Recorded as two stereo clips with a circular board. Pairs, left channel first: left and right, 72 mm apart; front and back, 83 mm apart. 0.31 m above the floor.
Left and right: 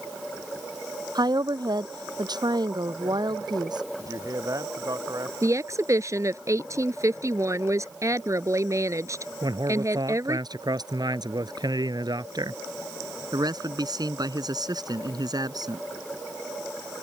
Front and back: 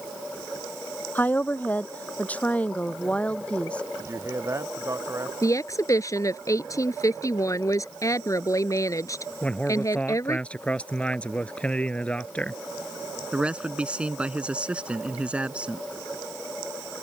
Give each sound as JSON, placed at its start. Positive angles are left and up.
{"t": 1.1, "sound": "a woman speaking", "azimuth_deg": -70}
{"t": 4.0, "sound": "a man speaking", "azimuth_deg": -125}
{"t": 5.4, "sound": "a woman speaking", "azimuth_deg": -45}
{"t": 9.4, "sound": "a man speaking", "azimuth_deg": -75}
{"t": 13.3, "sound": "a man speaking", "azimuth_deg": -105}